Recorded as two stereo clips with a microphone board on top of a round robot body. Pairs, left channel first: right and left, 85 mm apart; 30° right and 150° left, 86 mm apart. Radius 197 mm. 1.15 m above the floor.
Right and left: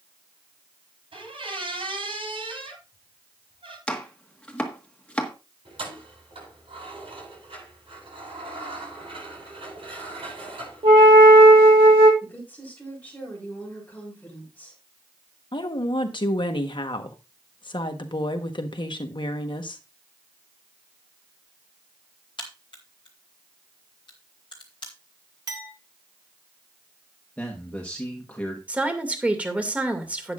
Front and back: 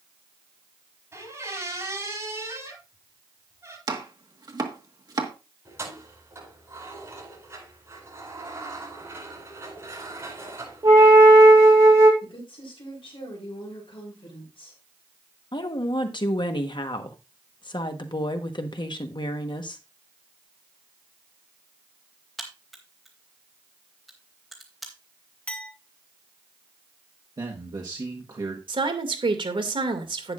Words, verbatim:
Sister of Charity won her confidence. I don't want to anyhow, sighed the boy with impatient weariness. Then the scene cleared. Simon Screecher was silenced for the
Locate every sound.
1.1 s a squeak: 90° left, 9.5 m
3.9 s chopping: 165° right, 1.5 m
5.7 s keys jangling: 90° left, 9.5 m
10.8 s a flute: 100° left, 2.5 m
12.2 s a woman speaking: 15° right, 4 m
15.5 s a woman speaking: 60° right, 1.2 m
22.4 s a crack: 120° right, 1.0 m
25.5 s a clink: 45° left, 1.0 m
27.4 s a man speaking: 165° right, 1.4 m
28.7 s a woman speaking: 165° left, 2.5 m